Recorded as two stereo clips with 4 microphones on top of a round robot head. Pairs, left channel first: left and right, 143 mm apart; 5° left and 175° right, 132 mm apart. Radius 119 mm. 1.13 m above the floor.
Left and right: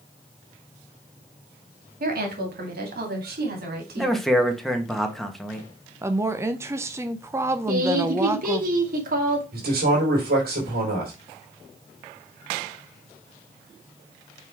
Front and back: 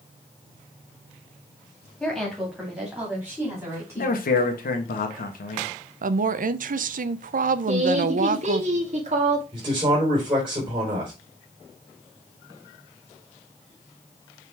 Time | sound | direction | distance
2.0 | a woman speaking | 80° right | 2 m
4.0 | a man speaking | straight ahead | 1.4 m
6.0 | a woman speaking | 165° right | 0.6 m
7.7 | a woman speaking | 125° right | 2.0 m
9.5 | a man speaking | 110° right | 3 m